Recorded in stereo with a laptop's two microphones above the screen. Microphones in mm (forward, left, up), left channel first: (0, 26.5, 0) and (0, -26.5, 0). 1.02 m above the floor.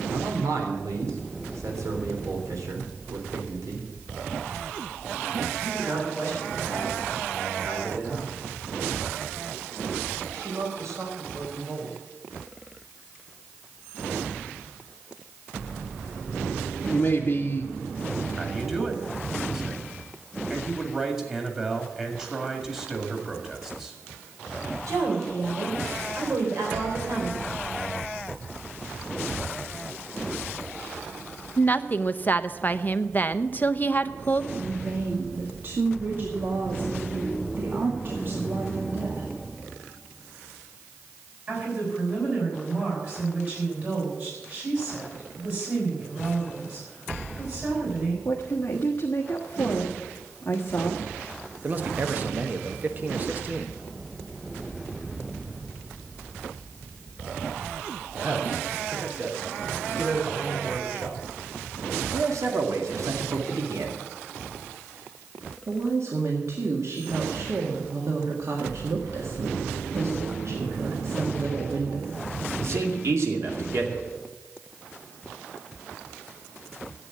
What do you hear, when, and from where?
0.1 s a man speaking: 80° right, 3.5 m
5.6 s a man speaking: 60° right (ahead or behind), 7 m
10.3 s a woman speaking: 80° right, 3.5 m
16.9 s a man speaking: 40° left (ahead or behind), 0.9 m
18.4 s a man speaking: 15° right (ahead or behind), 1.9 m
24.9 s a woman speaking: 85° right, 4.5 m
31.6 s a woman speaking: 35° left (ahead or behind), 0.7 m
34.5 s a woman speaking: 45° right (ahead or behind), 2.5 m
41.5 s a woman speaking: 40° right (ahead or behind), 5.5 m
48.2 s a woman speaking: 45° left (ahead or behind), 1.4 m
51.6 s a man speaking: 35° right (ahead or behind), 1.6 m
58.2 s a man speaking: 40° right (ahead or behind), 4 m
62.1 s a man speaking: 75° right (ahead or behind), 2.5 m
65.7 s a woman speaking: 65° right (ahead or behind), 1.7 m
72.6 s a man speaking: 60° right (ahead or behind), 2 m